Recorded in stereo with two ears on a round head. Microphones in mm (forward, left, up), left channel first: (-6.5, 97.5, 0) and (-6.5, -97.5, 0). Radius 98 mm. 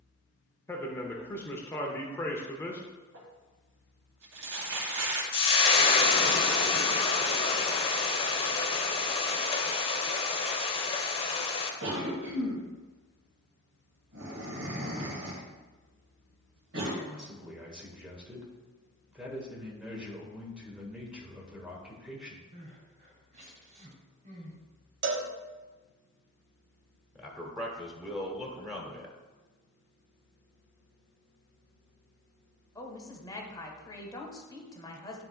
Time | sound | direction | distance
0.7 | a man speaking | 10° left (ahead or behind) | 0.9 m
3.1 | crumpling | 65° right (ahead or behind) | 2.5 m
5.3 | frying | 25° left (ahead or behind) | 0.8 m
11.8 | a cough | 60° right (ahead or behind) | 2 m
17.1 | a man speaking | 5° right (ahead or behind) | 1.8 m
22.5 | crying | 30° right (ahead or behind) | 2.5 m
25.0 | a cowbell | 55° right (ahead or behind) | 1.0 m
27.1 | a man speaking | centre (ahead or behind) | 1.2 m
32.8 | a woman speaking | 20° left (ahead or behind) | 1.2 m